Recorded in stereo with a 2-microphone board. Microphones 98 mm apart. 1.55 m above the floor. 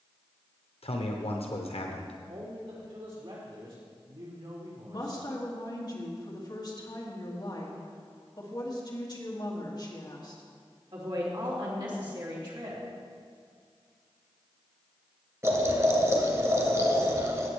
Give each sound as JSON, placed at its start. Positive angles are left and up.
{"t": 0.8, "sound": "a man speaking", "side_deg": 85, "distance_m": 0.9}
{"t": 2.3, "sound": "a man speaking", "side_deg": -65, "distance_m": 4.5}
{"t": 4.8, "sound": "a woman speaking", "side_deg": 45, "distance_m": 2.0}
{"t": 10.9, "sound": "a woman speaking", "side_deg": -50, "distance_m": 3.0}
{"t": 15.4, "sound": "boiling", "side_deg": -35, "distance_m": 1.6}